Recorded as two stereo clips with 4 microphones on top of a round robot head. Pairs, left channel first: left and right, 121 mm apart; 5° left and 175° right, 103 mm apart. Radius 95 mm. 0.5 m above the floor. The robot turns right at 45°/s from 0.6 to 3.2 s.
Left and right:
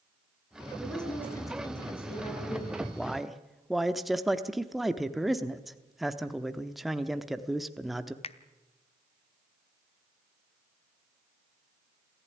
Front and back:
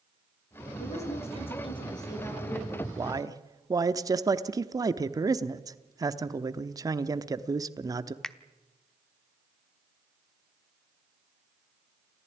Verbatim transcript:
Why? Why, it's just like sticky flypaper, isn't it? Asked Uncle Wiggily, trying again to get loose, but not to...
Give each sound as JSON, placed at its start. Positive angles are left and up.
{"t": 0.8, "sound": "a woman speaking", "azimuth_deg": 0, "distance_m": 8.0}
{"t": 3.0, "sound": "a man speaking", "azimuth_deg": 170, "distance_m": 0.9}
{"t": 8.2, "sound": "a finger snap", "azimuth_deg": 90, "distance_m": 1.0}